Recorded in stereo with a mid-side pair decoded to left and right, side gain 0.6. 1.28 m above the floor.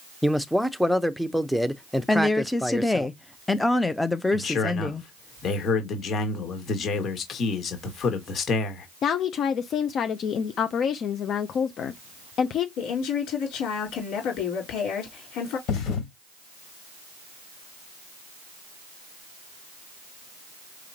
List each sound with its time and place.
0.2 s a man speaking: 5° left, 0.8 m
2.1 s a woman speaking: 15° left, 0.7 m
4.3 s a man speaking: 45° left, 1.9 m
9.0 s a woman speaking: 50° left, 0.7 m
12.8 s a woman speaking: 70° left, 4 m
15.7 s a thud: 65° left, 3 m